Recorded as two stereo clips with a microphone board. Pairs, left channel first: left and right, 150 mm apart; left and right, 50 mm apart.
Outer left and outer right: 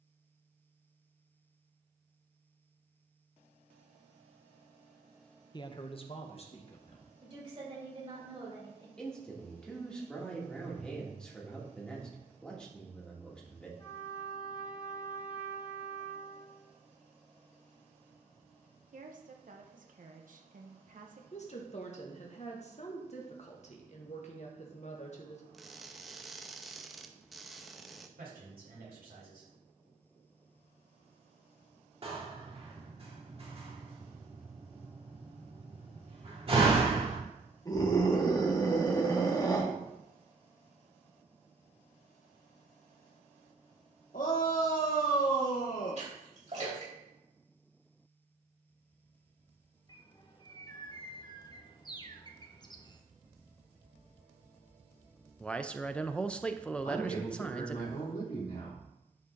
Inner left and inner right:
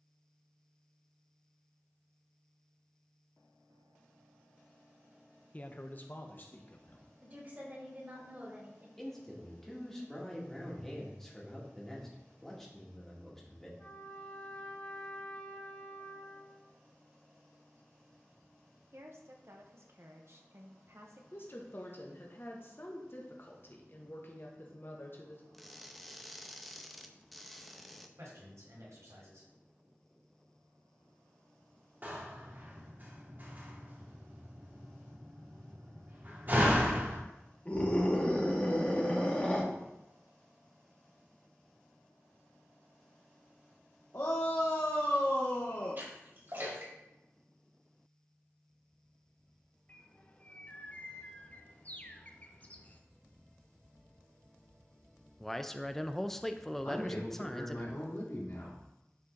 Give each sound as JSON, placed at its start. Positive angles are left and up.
{"t": 5.5, "sound": "a man speaking", "side_deg": 30, "distance_m": 0.6}
{"t": 7.2, "sound": "a woman speaking", "side_deg": -40, "distance_m": 4.0}
{"t": 9.0, "sound": "a man speaking", "side_deg": 5, "distance_m": 2.0}
{"t": 13.8, "sound": "a trumpet", "side_deg": 30, "distance_m": 2.5}
{"t": 18.9, "sound": "a woman speaking", "side_deg": -60, "distance_m": 1.0}
{"t": 21.3, "sound": "a woman speaking", "side_deg": 50, "distance_m": 1.3}
{"t": 25.5, "sound": "crushing", "side_deg": 0, "distance_m": 0.7}
{"t": 28.2, "sound": "a man speaking", "side_deg": -85, "distance_m": 3.5}
{"t": 32.0, "sound": "a door slam", "side_deg": -40, "distance_m": 1.6}
{"t": 37.6, "sound": "a scream", "side_deg": 25, "distance_m": 2.0}
{"t": 44.1, "sound": "a shout", "side_deg": 65, "distance_m": 1.1}
{"t": 46.0, "sound": "a splash", "side_deg": -50, "distance_m": 4.5}
{"t": 49.9, "sound": "a bird", "side_deg": 30, "distance_m": 0.8}
{"t": 55.4, "sound": "a man speaking", "side_deg": 5, "distance_m": 0.6}
{"t": 56.8, "sound": "a man speaking", "side_deg": 80, "distance_m": 3.5}